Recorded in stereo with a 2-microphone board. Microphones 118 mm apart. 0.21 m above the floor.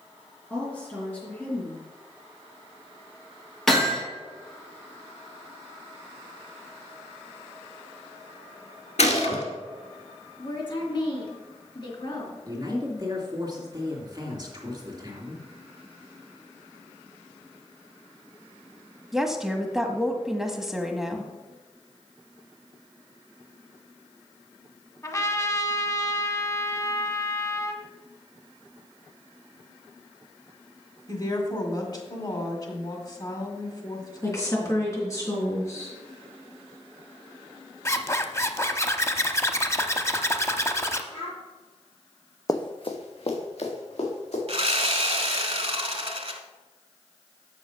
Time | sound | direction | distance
0.5 | a woman speaking | 15° left (ahead or behind) | 3 m
3.7 | hammering | 5° left (ahead or behind) | 4.5 m
9.0 | a gunshot | 70° left (ahead or behind) | 1.7 m
10.4 | a woman speaking | 45° left (ahead or behind) | 2.5 m
12.4 | a man speaking | 35° right (ahead or behind) | 2.5 m
19.1 | a woman speaking | 5° right (ahead or behind) | 1.1 m
25.0 | a trumpet | 30° left (ahead or behind) | 1.0 m
31.1 | a woman speaking | 35° left (ahead or behind) | 1.9 m
34.2 | a woman speaking | 25° left (ahead or behind) | 3 m
37.9 | a zipper | 25° left (ahead or behind) | 0.6 m
41.1 | a child speaking | 55° left (ahead or behind) | 3.5 m
42.5 | running footsteps | 30° left (ahead or behind) | 0.8 m
44.5 | sawing | 60° right (ahead or behind) | 1.2 m